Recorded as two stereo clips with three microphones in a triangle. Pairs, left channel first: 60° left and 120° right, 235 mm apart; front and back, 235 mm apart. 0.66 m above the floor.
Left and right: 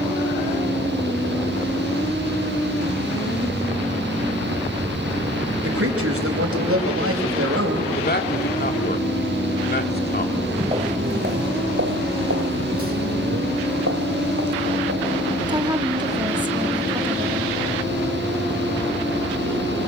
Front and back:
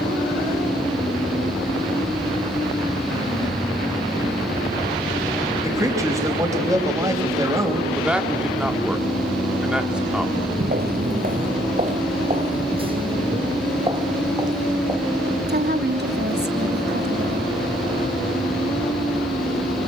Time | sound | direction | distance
5.6 | a man speaking | 105° right | 4 m
8.0 | a man speaking | 95° left | 1.9 m
10.6 | footsteps | 175° right | 0.8 m
15.5 | a woman speaking | straight behind | 1.4 m